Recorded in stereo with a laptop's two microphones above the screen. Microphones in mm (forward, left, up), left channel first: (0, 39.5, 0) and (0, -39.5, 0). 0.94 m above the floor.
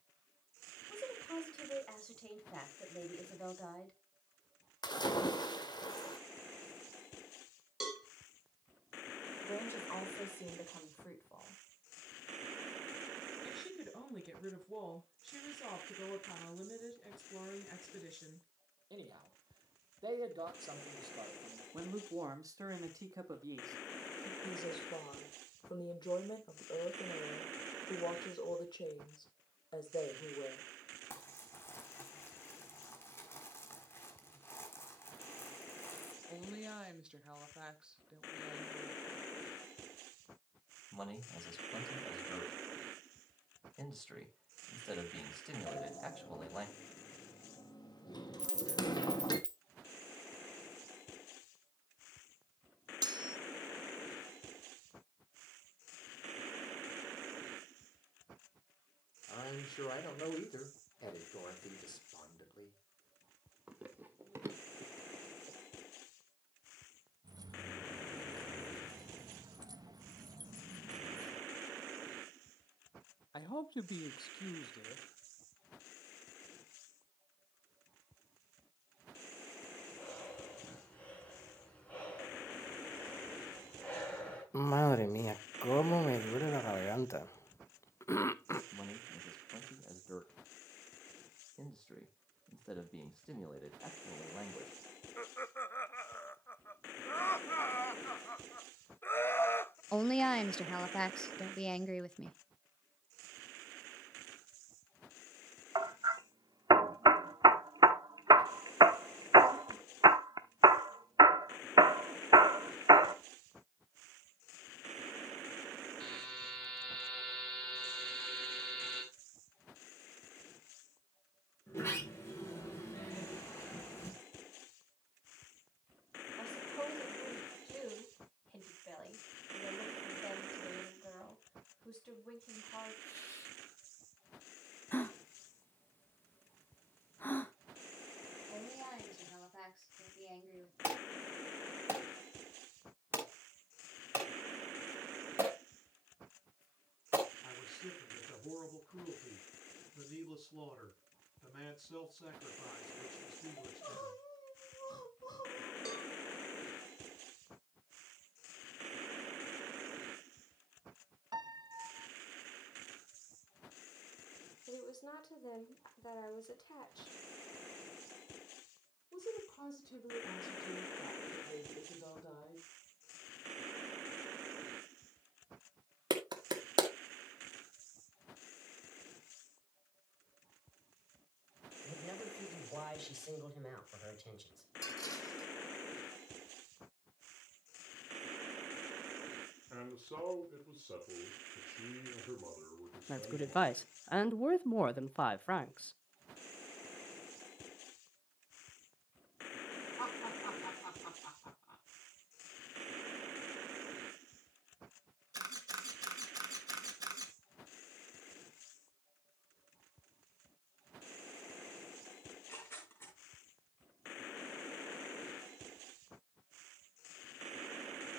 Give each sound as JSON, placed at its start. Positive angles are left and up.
{"t": 0.9, "sound": "a woman speaking", "side_deg": 10, "distance_m": 5.0}
{"t": 4.8, "sound": "a splash", "side_deg": 75, "distance_m": 2.0}
{"t": 7.8, "sound": "a cowbell", "side_deg": -5, "distance_m": 5.0}
{"t": 9.4, "sound": "a woman speaking", "side_deg": 30, "distance_m": 4.0}
{"t": 13.4, "sound": "a woman speaking", "side_deg": 0, "distance_m": 8.0}
{"t": 18.9, "sound": "a man speaking", "side_deg": -70, "distance_m": 2.0}
{"t": 21.7, "sound": "a man speaking", "side_deg": -50, "distance_m": 2.0}
{"t": 24.4, "sound": "a woman speaking", "side_deg": 80, "distance_m": 3.0}
{"t": 31.1, "sound": "crumpling", "side_deg": 35, "distance_m": 1.7}
{"t": 36.3, "sound": "a woman speaking", "side_deg": -10, "distance_m": 1.3}
{"t": 40.9, "sound": "a man speaking", "side_deg": 5, "distance_m": 4.5}
{"t": 45.7, "sound": "a sliding door", "side_deg": 70, "distance_m": 1.2}
{"t": 48.4, "sound": "a dropped coin", "side_deg": -65, "distance_m": 1.5}
{"t": 53.0, "sound": "cutlery clinking", "side_deg": -75, "distance_m": 0.6}
{"t": 59.3, "sound": "a man speaking", "side_deg": 75, "distance_m": 2.5}
{"t": 63.7, "sound": "running footsteps", "side_deg": -15, "distance_m": 1.8}
{"t": 67.2, "sound": "keys jangling", "side_deg": -60, "distance_m": 0.7}
{"t": 73.3, "sound": "a man speaking", "side_deg": 80, "distance_m": 0.9}
{"t": 79.9, "sound": "breathing", "side_deg": 20, "distance_m": 5.5}
{"t": 84.5, "sound": "a cough", "side_deg": 40, "distance_m": 0.7}
{"t": 88.7, "sound": "a man speaking", "side_deg": 10, "distance_m": 1.5}
{"t": 95.2, "sound": "laughter", "side_deg": 30, "distance_m": 0.8}
{"t": 99.9, "sound": "a woman speaking", "side_deg": 10, "distance_m": 0.6}
{"t": 105.8, "sound": "hammering", "side_deg": -70, "distance_m": 0.9}
{"t": 116.0, "sound": "a buzzer", "side_deg": 10, "distance_m": 3.0}
{"t": 121.7, "sound": "a sliding door", "side_deg": 35, "distance_m": 6.0}
{"t": 126.4, "sound": "a woman speaking", "side_deg": 10, "distance_m": 8.0}
{"t": 133.0, "sound": "a hiss", "side_deg": 35, "distance_m": 6.5}
{"t": 134.9, "sound": "a gasp", "side_deg": 25, "distance_m": 0.9}
{"t": 138.5, "sound": "a woman speaking", "side_deg": 5, "distance_m": 6.0}
{"t": 140.8, "sound": "an alarm", "side_deg": -30, "distance_m": 3.5}
{"t": 147.4, "sound": "a man speaking", "side_deg": -5, "distance_m": 7.0}
{"t": 153.6, "sound": "crying", "side_deg": 70, "distance_m": 3.0}
{"t": 155.8, "sound": "a cowbell", "side_deg": 55, "distance_m": 2.5}
{"t": 161.3, "sound": "a piano", "side_deg": -70, "distance_m": 0.6}
{"t": 164.7, "sound": "a woman speaking", "side_deg": 70, "distance_m": 3.0}
{"t": 169.1, "sound": "a woman speaking", "side_deg": 60, "distance_m": 3.0}
{"t": 176.1, "sound": "a clap", "side_deg": -80, "distance_m": 1.8}
{"t": 181.8, "sound": "a man speaking", "side_deg": 0, "distance_m": 3.5}
{"t": 184.8, "sound": "dishes clattering", "side_deg": 55, "distance_m": 1.1}
{"t": 189.7, "sound": "a man speaking", "side_deg": -25, "distance_m": 2.5}
{"t": 193.1, "sound": "a woman speaking", "side_deg": 20, "distance_m": 0.5}
{"t": 200.0, "sound": "laughter", "side_deg": 35, "distance_m": 7.5}
{"t": 205.3, "sound": "a camera shutter", "side_deg": -55, "distance_m": 1.5}
{"t": 212.3, "sound": "tearing paper", "side_deg": 30, "distance_m": 4.0}